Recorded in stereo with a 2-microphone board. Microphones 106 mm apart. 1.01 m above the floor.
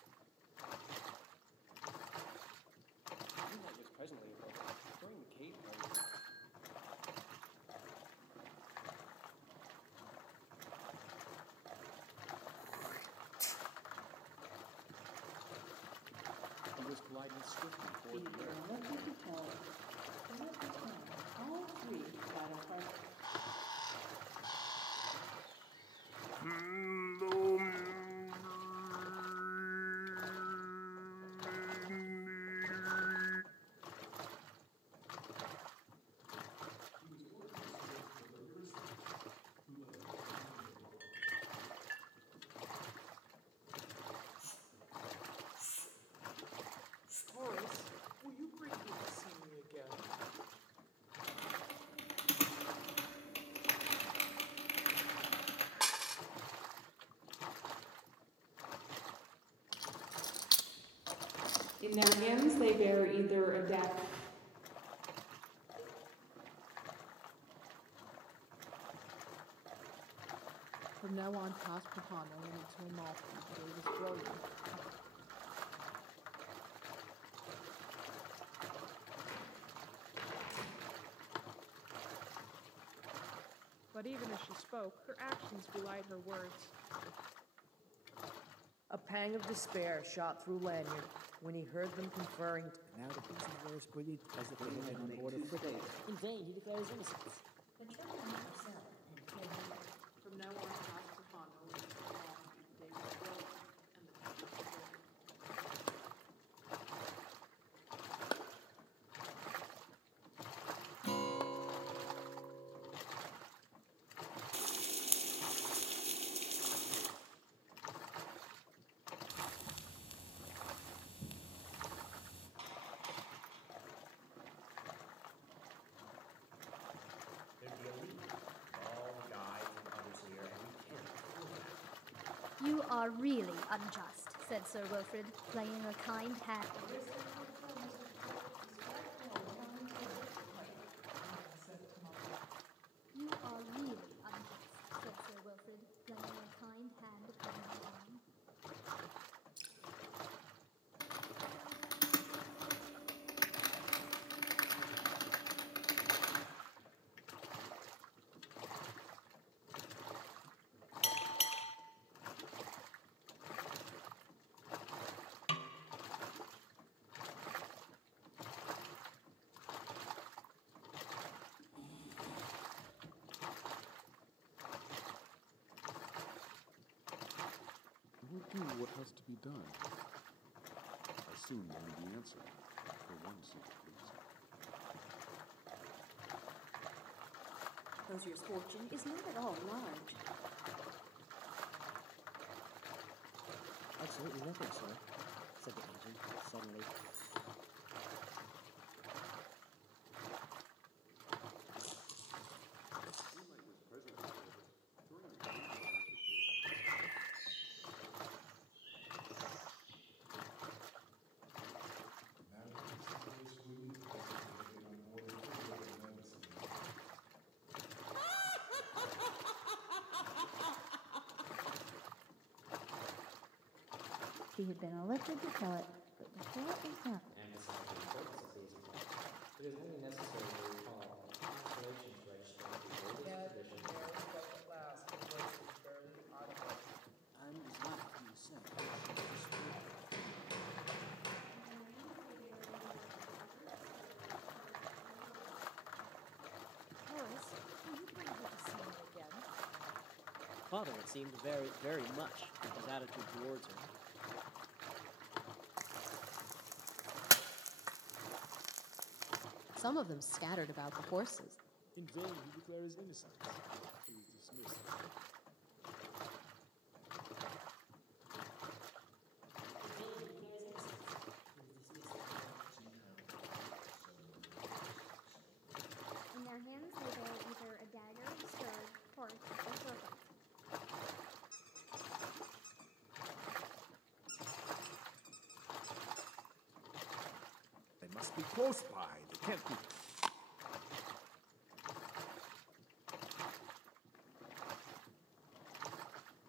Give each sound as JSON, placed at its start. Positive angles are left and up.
{"t": 3.5, "sound": "a man speaking", "side_deg": 65, "distance_m": 2.0}
{"t": 5.9, "sound": "a buzzer", "side_deg": -40, "distance_m": 0.7}
{"t": 12.6, "sound": "throat clearing", "side_deg": 30, "distance_m": 0.8}
{"t": 16.8, "sound": "a man speaking", "side_deg": -40, "distance_m": 1.6}
{"t": 18.1, "sound": "a woman speaking", "side_deg": -70, "distance_m": 3.0}
{"t": 23.0, "sound": "a bird", "side_deg": 40, "distance_m": 1.4}
{"t": 26.4, "sound": "singing", "side_deg": 25, "distance_m": 0.6}
{"t": 37.0, "sound": "a man speaking", "side_deg": 55, "distance_m": 8.0}
{"t": 41.0, "sound": "a clink", "side_deg": -15, "distance_m": 0.8}
{"t": 44.4, "sound": "a whoosh", "side_deg": 75, "distance_m": 2.0}
{"t": 47.3, "sound": "a woman speaking", "side_deg": 5, "distance_m": 3.0}
{"t": 51.3, "sound": "typing on a keyboard", "side_deg": 75, "distance_m": 1.8}
{"t": 55.8, "sound": "dishes clattering", "side_deg": -5, "distance_m": 0.7}
{"t": 59.7, "sound": "keys jangling", "side_deg": 40, "distance_m": 1.0}
{"t": 61.8, "sound": "a woman speaking", "side_deg": -75, "distance_m": 3.5}
{"t": 64.0, "sound": "tearing paper", "side_deg": -10, "distance_m": 3.0}
{"t": 65.8, "sound": "a cowbell", "side_deg": 75, "distance_m": 3.0}
{"t": 71.0, "sound": "a woman speaking", "side_deg": -45, "distance_m": 1.0}
{"t": 73.8, "sound": "knocking", "side_deg": 35, "distance_m": 1.2}
{"t": 79.2, "sound": "a cupboard door", "side_deg": 25, "distance_m": 4.0}
{"t": 83.9, "sound": "a woman speaking", "side_deg": -5, "distance_m": 0.6}
{"t": 88.9, "sound": "a woman speaking", "side_deg": -30, "distance_m": 1.0}
{"t": 92.9, "sound": "a man speaking", "side_deg": -20, "distance_m": 0.7}
{"t": 94.6, "sound": "a man speaking", "side_deg": -30, "distance_m": 2.5}
{"t": 96.1, "sound": "a man speaking", "side_deg": -45, "distance_m": 1.0}
{"t": 97.8, "sound": "a woman speaking", "side_deg": 75, "distance_m": 5.0}
{"t": 100.2, "sound": "a woman speaking", "side_deg": 5, "distance_m": 3.0}
{"t": 105.9, "sound": "chopping", "side_deg": 45, "distance_m": 1.0}
{"t": 111.0, "sound": "a guitar", "side_deg": 75, "distance_m": 2.0}
{"t": 114.5, "sound": "frying", "side_deg": -75, "distance_m": 1.3}
{"t": 119.3, "sound": "a thud", "side_deg": 60, "distance_m": 2.5}
{"t": 122.6, "sound": "dishes clattering", "side_deg": -75, "distance_m": 5.5}
{"t": 127.6, "sound": "a man speaking", "side_deg": 20, "distance_m": 4.0}
{"t": 132.6, "sound": "a woman speaking", "side_deg": -5, "distance_m": 0.6}
{"t": 136.8, "sound": "a woman speaking", "side_deg": -30, "distance_m": 6.5}
{"t": 143.1, "sound": "a woman speaking", "side_deg": -45, "distance_m": 1.3}
{"t": 149.6, "sound": "dripping", "side_deg": -45, "distance_m": 2.0}
{"t": 151.0, "sound": "typing on a keyboard", "side_deg": 40, "distance_m": 1.0}
{"t": 161.0, "sound": "a bell", "side_deg": 75, "distance_m": 0.6}
{"t": 165.5, "sound": "a snare drum", "side_deg": 65, "distance_m": 1.4}
{"t": 171.6, "sound": "a drawer", "side_deg": 60, "distance_m": 3.5}
{"t": 178.2, "sound": "a man speaking", "side_deg": 50, "distance_m": 0.6}
{"t": 181.3, "sound": "a man speaking", "side_deg": 45, "distance_m": 0.7}
{"t": 188.1, "sound": "a woman speaking", "side_deg": 20, "distance_m": 1.9}
{"t": 194.0, "sound": "a man speaking", "side_deg": 80, "distance_m": 0.7}
{"t": 196.9, "sound": "a bicycle bell", "side_deg": -20, "distance_m": 8.5}
{"t": 201.8, "sound": "chewing", "side_deg": 65, "distance_m": 3.5}
{"t": 203.3, "sound": "a man speaking", "side_deg": 35, "distance_m": 3.0}
{"t": 205.4, "sound": "a bird", "side_deg": -25, "distance_m": 8.5}
{"t": 212.4, "sound": "a man speaking", "side_deg": -35, "distance_m": 8.0}
{"t": 218.1, "sound": "laughter", "side_deg": 65, "distance_m": 1.3}
{"t": 224.6, "sound": "a woman speaking", "side_deg": -25, "distance_m": 0.8}
{"t": 227.3, "sound": "a man speaking", "side_deg": -40, "distance_m": 3.5}
{"t": 233.1, "sound": "a woman speaking", "side_deg": -30, "distance_m": 5.0}
{"t": 237.3, "sound": "a man speaking", "side_deg": 40, "distance_m": 1.7}
{"t": 238.7, "sound": "hammering", "side_deg": 45, "distance_m": 3.0}
{"t": 241.5, "sound": "a woman speaking", "side_deg": -5, "distance_m": 10.0}
{"t": 247.1, "sound": "a woman speaking", "side_deg": 0, "distance_m": 1.1}
{"t": 250.7, "sound": "a man speaking", "side_deg": 10, "distance_m": 0.6}
{"t": 255.8, "sound": "frying", "side_deg": -30, "distance_m": 0.7}
{"t": 259.8, "sound": "a woman speaking", "side_deg": 35, "distance_m": 0.5}
{"t": 262.0, "sound": "a man speaking", "side_deg": 40, "distance_m": 0.7}
{"t": 263.9, "sound": "a bicycle bell", "side_deg": -75, "distance_m": 4.0}
{"t": 269.8, "sound": "a man speaking", "side_deg": 65, "distance_m": 6.5}
{"t": 272.6, "sound": "a man speaking", "side_deg": 70, "distance_m": 6.0}
{"t": 276.3, "sound": "a woman speaking", "side_deg": 30, "distance_m": 1.4}
{"t": 281.5, "sound": "a squeak", "side_deg": 45, "distance_m": 1.7}
{"t": 288.0, "sound": "a man speaking", "side_deg": -25, "distance_m": 0.7}
{"t": 289.9, "sound": "chewing", "side_deg": -5, "distance_m": 0.8}